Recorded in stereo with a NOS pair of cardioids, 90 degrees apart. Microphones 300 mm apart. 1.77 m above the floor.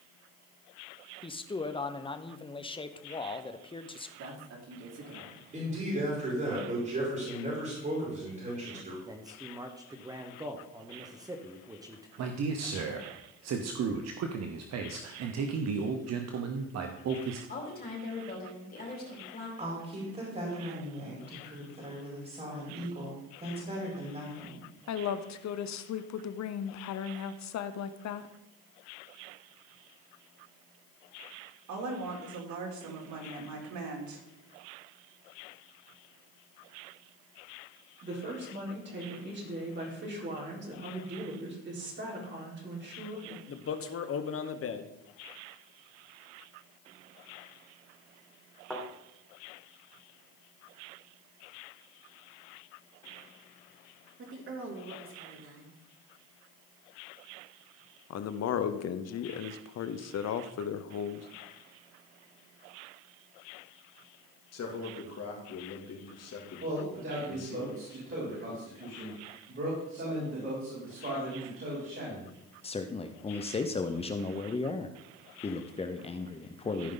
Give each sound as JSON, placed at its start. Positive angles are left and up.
{"t": 1.2, "sound": "a man speaking", "azimuth_deg": 15, "distance_m": 1.0}
{"t": 4.2, "sound": "a man speaking", "azimuth_deg": -60, "distance_m": 3.5}
{"t": 5.5, "sound": "a man speaking", "azimuth_deg": -30, "distance_m": 5.0}
{"t": 9.1, "sound": "a man speaking", "azimuth_deg": -10, "distance_m": 1.1}
{"t": 12.2, "sound": "a man speaking", "azimuth_deg": -60, "distance_m": 0.9}
{"t": 17.5, "sound": "a woman speaking", "azimuth_deg": 30, "distance_m": 4.0}
{"t": 19.6, "sound": "a woman speaking", "azimuth_deg": -25, "distance_m": 5.0}
{"t": 24.9, "sound": "a woman speaking", "azimuth_deg": 65, "distance_m": 0.9}
{"t": 31.7, "sound": "a woman speaking", "azimuth_deg": -70, "distance_m": 3.0}
{"t": 38.0, "sound": "a woman speaking", "azimuth_deg": -40, "distance_m": 4.5}
{"t": 43.5, "sound": "a man speaking", "azimuth_deg": 50, "distance_m": 1.1}
{"t": 48.7, "sound": "a thud", "azimuth_deg": 0, "distance_m": 3.5}
{"t": 54.2, "sound": "a woman speaking", "azimuth_deg": -40, "distance_m": 3.0}
{"t": 58.1, "sound": "a man speaking", "azimuth_deg": 55, "distance_m": 0.9}
{"t": 64.5, "sound": "a man speaking", "azimuth_deg": 55, "distance_m": 3.0}
{"t": 66.6, "sound": "a man speaking", "azimuth_deg": -45, "distance_m": 5.5}
{"t": 72.6, "sound": "a man speaking", "azimuth_deg": 20, "distance_m": 0.8}